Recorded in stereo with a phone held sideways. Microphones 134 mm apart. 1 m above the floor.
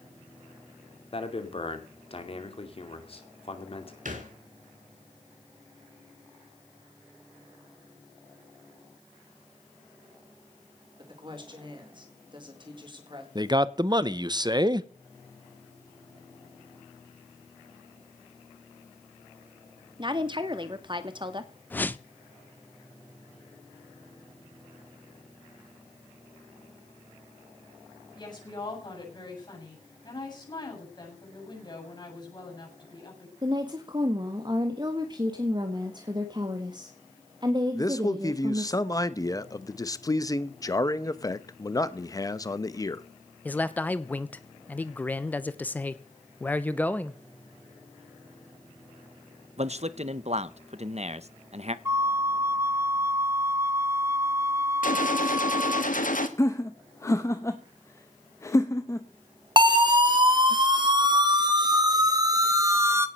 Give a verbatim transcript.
That had been Byrne, dynamically humorous, fundamental. But the question is, does a teacher suppress? They got the money, you say? Not entirely, replied Matilda. Yes, we all thought it very funny, and I smiled at them from the window when I was well enough to be up at... The Knights of Cornwall are an ill repute in romance for their cowardice, and they This will give you some idea of the displeasing, jarring effect monotony has on the ear. His left eye winked, and he grinned as if to say, "Where are you going?" Von Schlichten and Blount put in theirs, and Har...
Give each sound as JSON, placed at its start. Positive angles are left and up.
{"t": 1.1, "sound": "a man speaking", "side_deg": 45, "distance_m": 2.5}
{"t": 4.0, "sound": "a thud", "side_deg": -75, "distance_m": 3.0}
{"t": 11.0, "sound": "a woman speaking", "side_deg": -35, "distance_m": 4.0}
{"t": 13.3, "sound": "a man speaking", "side_deg": -30, "distance_m": 0.7}
{"t": 20.0, "sound": "a woman speaking", "side_deg": -35, "distance_m": 1.6}
{"t": 21.7, "sound": "a whoosh", "side_deg": 15, "distance_m": 0.6}
{"t": 28.2, "sound": "a woman speaking", "side_deg": 35, "distance_m": 8.0}
{"t": 33.4, "sound": "a woman speaking", "side_deg": -35, "distance_m": 1.5}
{"t": 37.8, "sound": "a man speaking", "side_deg": 25, "distance_m": 1.0}
{"t": 43.5, "sound": "a man speaking", "side_deg": 15, "distance_m": 0.8}
{"t": 49.6, "sound": "a man speaking", "side_deg": -55, "distance_m": 0.8}
{"t": 51.9, "sound": "a flute", "side_deg": -20, "distance_m": 0.7}
{"t": 54.8, "sound": "a gunshot", "side_deg": 80, "distance_m": 1.5}
{"t": 56.4, "sound": "laughter", "side_deg": 20, "distance_m": 0.9}
{"t": 59.6, "sound": "a siren", "side_deg": -35, "distance_m": 3.0}